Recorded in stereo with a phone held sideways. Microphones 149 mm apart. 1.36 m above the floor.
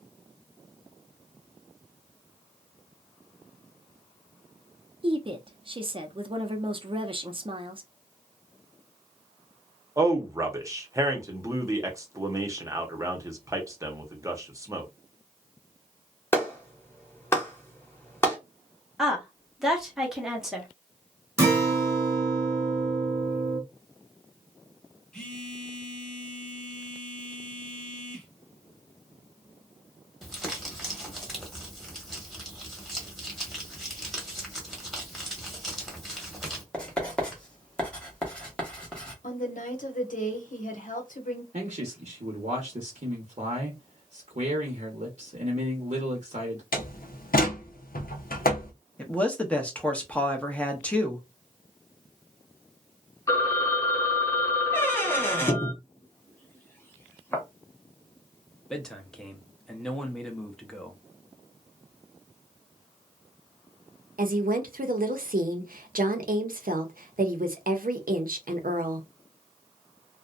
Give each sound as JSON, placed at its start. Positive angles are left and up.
{"t": 5.0, "sound": "a woman speaking", "side_deg": -35, "distance_m": 0.5}
{"t": 10.0, "sound": "a man speaking", "side_deg": -20, "distance_m": 0.8}
{"t": 16.3, "sound": "a clap", "side_deg": 15, "distance_m": 0.9}
{"t": 19.0, "sound": "a woman speaking", "side_deg": -5, "distance_m": 0.9}
{"t": 21.4, "sound": "a guitar", "side_deg": -15, "distance_m": 1.5}
{"t": 25.1, "sound": "a phone buzzing", "side_deg": 5, "distance_m": 1.3}
{"t": 30.2, "sound": "crumpling", "side_deg": 0, "distance_m": 1.0}
{"t": 36.7, "sound": "writing", "side_deg": 10, "distance_m": 1.1}
{"t": 39.2, "sound": "a woman speaking", "side_deg": 60, "distance_m": 0.9}
{"t": 41.5, "sound": "a man speaking", "side_deg": -55, "distance_m": 0.8}
{"t": 46.7, "sound": "a door slam", "side_deg": 75, "distance_m": 0.6}
{"t": 49.0, "sound": "a man speaking", "side_deg": 10, "distance_m": 0.7}
{"t": 53.3, "sound": "a phone ringing", "side_deg": 20, "distance_m": 0.7}
{"t": 54.7, "sound": "a squeak", "side_deg": 15, "distance_m": 0.7}
{"t": 58.7, "sound": "a man speaking", "side_deg": 5, "distance_m": 0.7}
{"t": 64.2, "sound": "a woman speaking", "side_deg": -70, "distance_m": 0.7}